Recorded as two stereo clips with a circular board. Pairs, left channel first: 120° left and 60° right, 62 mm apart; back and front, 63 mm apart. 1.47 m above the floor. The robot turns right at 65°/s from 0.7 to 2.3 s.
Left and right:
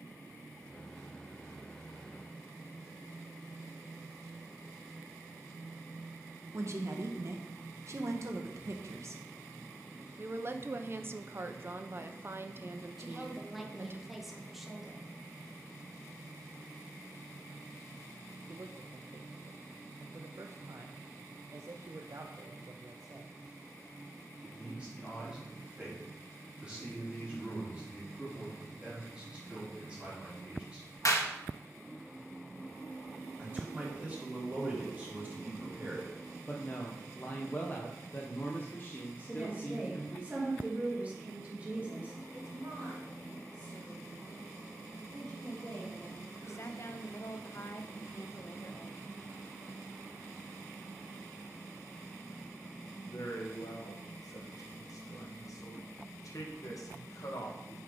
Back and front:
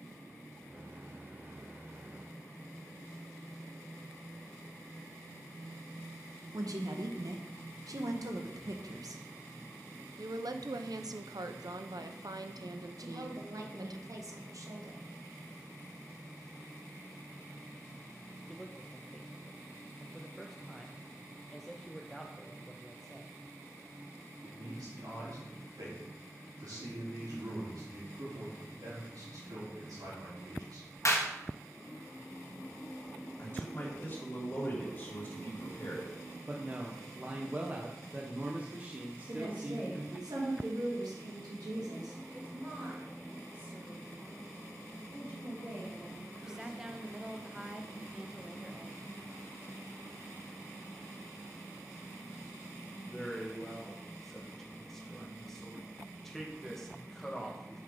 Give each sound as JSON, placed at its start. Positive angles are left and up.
{"t": 6.5, "sound": "a woman speaking", "azimuth_deg": -20, "distance_m": 1.1}
{"t": 10.2, "sound": "a woman speaking", "azimuth_deg": -5, "distance_m": 0.6}
{"t": 13.0, "sound": "a woman speaking", "azimuth_deg": 30, "distance_m": 1.4}
{"t": 18.5, "sound": "a man speaking", "azimuth_deg": -95, "distance_m": 0.6}
{"t": 24.4, "sound": "a man speaking", "azimuth_deg": 15, "distance_m": 3.5}
{"t": 31.1, "sound": "a clap", "azimuth_deg": 145, "distance_m": 1.3}
{"t": 33.4, "sound": "a man speaking", "azimuth_deg": -120, "distance_m": 3.0}
{"t": 36.5, "sound": "a man speaking", "azimuth_deg": 65, "distance_m": 0.8}
{"t": 39.3, "sound": "a woman speaking", "azimuth_deg": 10, "distance_m": 2.5}
{"t": 42.3, "sound": "a woman speaking", "azimuth_deg": -60, "distance_m": 4.0}
{"t": 46.4, "sound": "a woman speaking", "azimuth_deg": 80, "distance_m": 0.8}
{"t": 53.0, "sound": "a man speaking", "azimuth_deg": 95, "distance_m": 1.6}